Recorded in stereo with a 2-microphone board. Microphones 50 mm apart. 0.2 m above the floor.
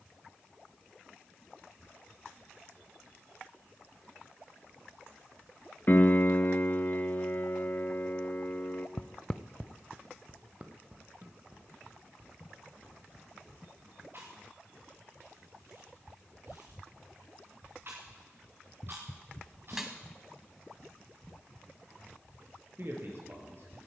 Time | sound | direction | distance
5.9 | a piano | 45° left (ahead or behind) | 0.7 m
9.0 | footsteps | 55° left (ahead or behind) | 0.7 m
14.1 | chewing | 50° right (ahead or behind) | 3.5 m
19.7 | dripping | 10° right (ahead or behind) | 0.8 m
22.8 | a man speaking | 55° right (ahead or behind) | 3.5 m